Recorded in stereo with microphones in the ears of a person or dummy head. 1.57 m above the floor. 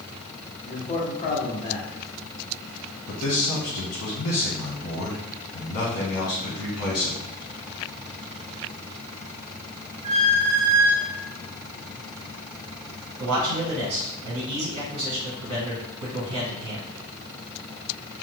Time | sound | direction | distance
0.6 | a man speaking | 25° left (ahead or behind) | 0.7 m
3.1 | a man speaking | 65° left (ahead or behind) | 1.0 m
10.0 | a squeak | 20° right (ahead or behind) | 0.6 m
13.2 | a man speaking | 65° right (ahead or behind) | 1.2 m